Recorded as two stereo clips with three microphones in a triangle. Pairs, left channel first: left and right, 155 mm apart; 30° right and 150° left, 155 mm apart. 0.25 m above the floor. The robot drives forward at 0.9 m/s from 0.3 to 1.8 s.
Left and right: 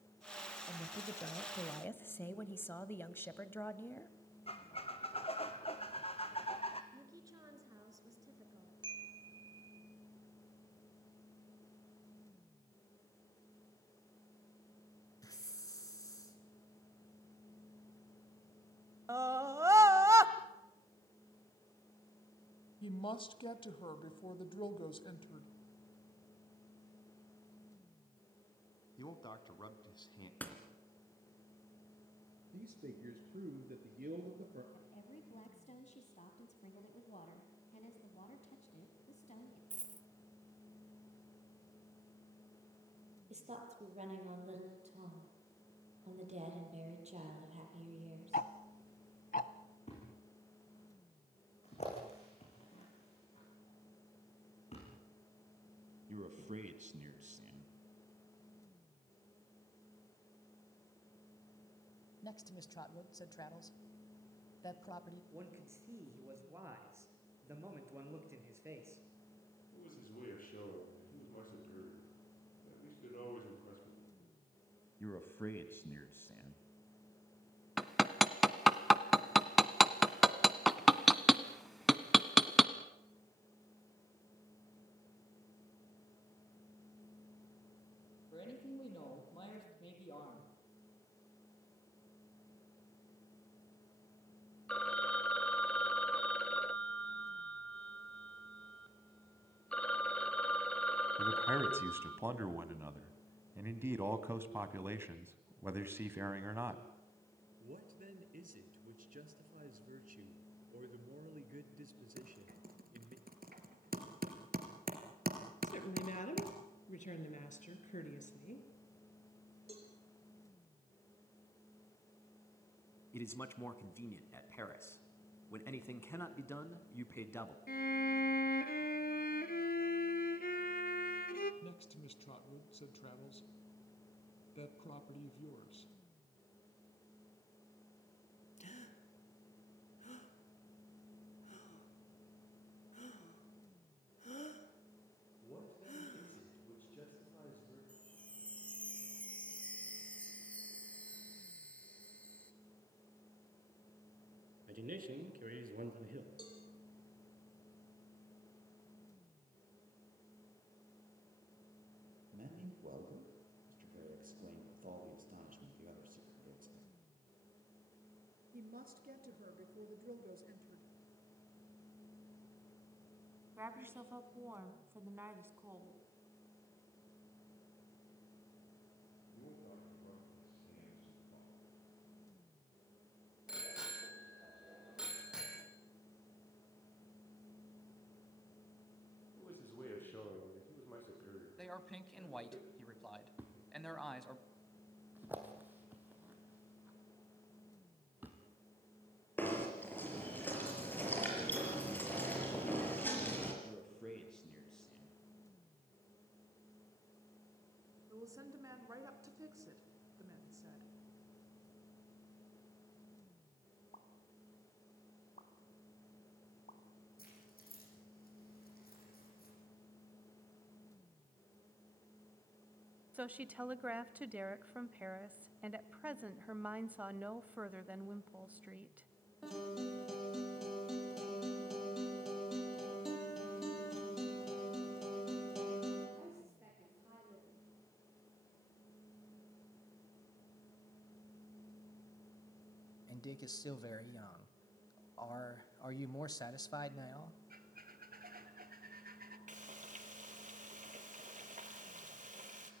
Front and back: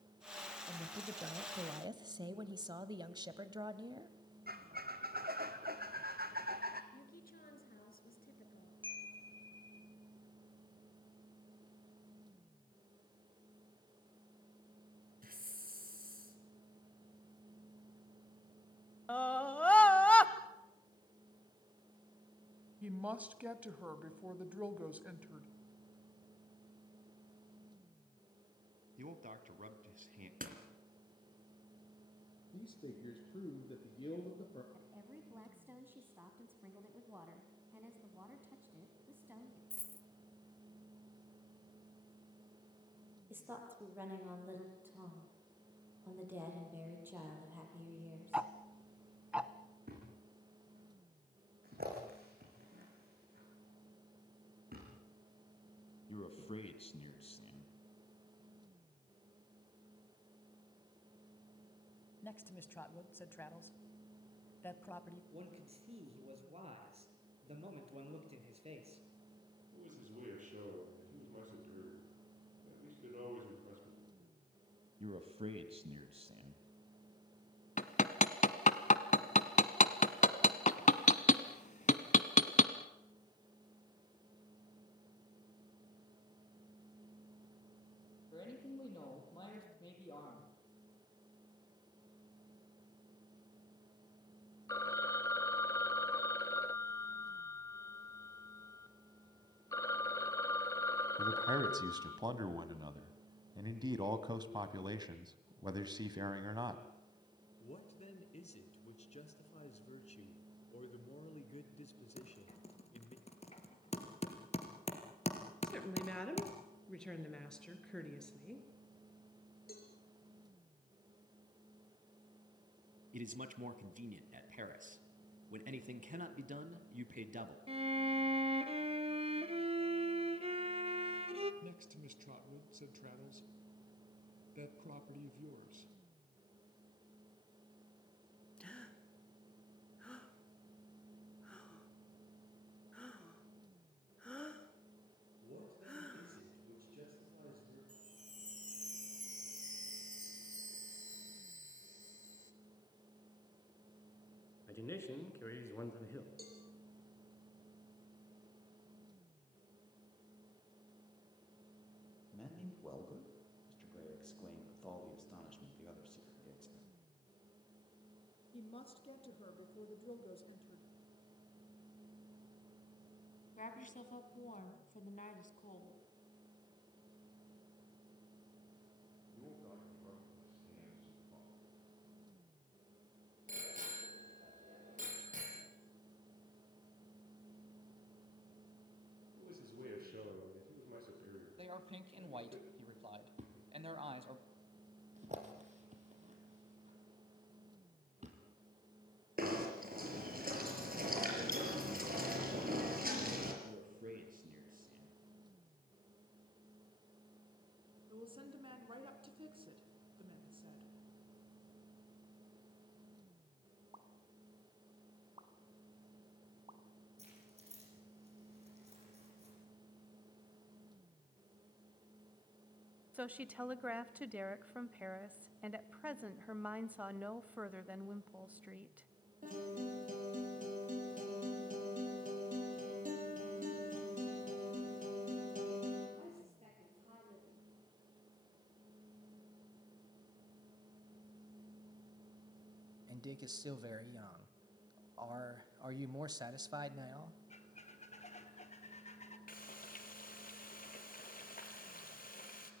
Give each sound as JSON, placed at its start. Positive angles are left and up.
{"t": 0.7, "sound": "a woman speaking", "azimuth_deg": 30, "distance_m": 1.2}
{"t": 4.5, "sound": "a squeak", "azimuth_deg": 140, "distance_m": 1.8}
{"t": 6.9, "sound": "a woman speaking", "azimuth_deg": -25, "distance_m": 4.5}
{"t": 8.8, "sound": "a chime", "azimuth_deg": -150, "distance_m": 3.5}
{"t": 15.2, "sound": "a hiss", "azimuth_deg": 155, "distance_m": 4.0}
{"t": 19.1, "sound": "a scream", "azimuth_deg": -90, "distance_m": 1.3}
{"t": 22.8, "sound": "a woman speaking", "azimuth_deg": 75, "distance_m": 1.6}
{"t": 29.0, "sound": "a man speaking", "azimuth_deg": 145, "distance_m": 2.0}
{"t": 30.4, "sound": "a door slam", "azimuth_deg": 170, "distance_m": 2.5}
{"t": 32.5, "sound": "a man speaking", "azimuth_deg": -85, "distance_m": 3.5}
{"t": 34.7, "sound": "a woman speaking", "azimuth_deg": 75, "distance_m": 2.0}
{"t": 39.7, "sound": "a dropped coin", "azimuth_deg": -55, "distance_m": 1.1}
{"t": 43.3, "sound": "a woman speaking", "azimuth_deg": -135, "distance_m": 7.0}
{"t": 48.3, "sound": "ticking", "azimuth_deg": 70, "distance_m": 1.0}
{"t": 49.9, "sound": "a thud", "azimuth_deg": 135, "distance_m": 9.0}
{"t": 56.1, "sound": "a man speaking", "azimuth_deg": -70, "distance_m": 2.0}
{"t": 62.2, "sound": "a man speaking", "azimuth_deg": 40, "distance_m": 1.5}
{"t": 65.3, "sound": "a man speaking", "azimuth_deg": -160, "distance_m": 4.5}
{"t": 69.7, "sound": "a man speaking", "azimuth_deg": 115, "distance_m": 9.5}
{"t": 75.0, "sound": "a man speaking", "azimuth_deg": 155, "distance_m": 1.4}
{"t": 77.8, "sound": "hammering", "azimuth_deg": 0, "distance_m": 1.1}
{"t": 88.3, "sound": "a man speaking", "azimuth_deg": 35, "distance_m": 10.0}
{"t": 94.7, "sound": "a phone ringing", "azimuth_deg": 15, "distance_m": 0.7}
{"t": 101.2, "sound": "a man speaking", "azimuth_deg": -160, "distance_m": 2.0}
{"t": 107.6, "sound": "a man speaking", "azimuth_deg": -70, "distance_m": 2.5}
{"t": 112.2, "sound": "typing on a keyboard", "azimuth_deg": -75, "distance_m": 2.5}
{"t": 115.6, "sound": "a woman speaking", "azimuth_deg": 55, "distance_m": 3.5}
{"t": 119.7, "sound": "a cowbell", "azimuth_deg": -40, "distance_m": 4.5}
{"t": 123.1, "sound": "a man speaking", "azimuth_deg": 160, "distance_m": 1.9}
{"t": 127.7, "sound": "a violin", "azimuth_deg": 100, "distance_m": 1.2}
{"t": 131.6, "sound": "a man speaking", "azimuth_deg": 130, "distance_m": 2.0}
{"t": 138.6, "sound": "a gasp", "azimuth_deg": 55, "distance_m": 2.0}
{"t": 145.4, "sound": "a man speaking", "azimuth_deg": 170, "distance_m": 8.0}
{"t": 147.9, "sound": "a chime", "azimuth_deg": 170, "distance_m": 1.6}
{"t": 154.7, "sound": "a man speaking", "azimuth_deg": -100, "distance_m": 4.0}
{"t": 156.4, "sound": "a cowbell", "azimuth_deg": 155, "distance_m": 6.0}
{"t": 162.3, "sound": "a man speaking", "azimuth_deg": -115, "distance_m": 6.0}
{"t": 168.5, "sound": "a woman speaking", "azimuth_deg": -80, "distance_m": 3.0}
{"t": 173.6, "sound": "a woman speaking", "azimuth_deg": -15, "distance_m": 2.5}
{"t": 179.3, "sound": "a man speaking", "azimuth_deg": 75, "distance_m": 7.0}
{"t": 183.5, "sound": "a bicycle bell", "azimuth_deg": -175, "distance_m": 6.0}
{"t": 189.4, "sound": "a man speaking", "azimuth_deg": 170, "distance_m": 7.5}
{"t": 191.6, "sound": "a man speaking", "azimuth_deg": 175, "distance_m": 1.8}
{"t": 193.4, "sound": "a thud", "azimuth_deg": -170, "distance_m": 3.0}
{"t": 199.4, "sound": "knocking", "azimuth_deg": 170, "distance_m": 5.0}
{"t": 203.6, "sound": "a man speaking", "azimuth_deg": 175, "distance_m": 6.0}
{"t": 208.1, "sound": "a woman speaking", "azimuth_deg": -155, "distance_m": 3.5}
{"t": 213.9, "sound": "a pop", "azimuth_deg": 105, "distance_m": 2.0}
{"t": 217.2, "sound": "keys jangling", "azimuth_deg": 105, "distance_m": 8.5}
{"t": 223.1, "sound": "a woman speaking", "azimuth_deg": -150, "distance_m": 0.9}
{"t": 229.4, "sound": "a guitar", "azimuth_deg": -175, "distance_m": 7.0}
{"t": 236.2, "sound": "a woman speaking", "azimuth_deg": -165, "distance_m": 6.0}
{"t": 243.1, "sound": "a man speaking", "azimuth_deg": 120, "distance_m": 1.0}
{"t": 247.5, "sound": "a squeak", "azimuth_deg": -75, "distance_m": 1.5}
{"t": 249.5, "sound": "frying", "azimuth_deg": -55, "distance_m": 3.0}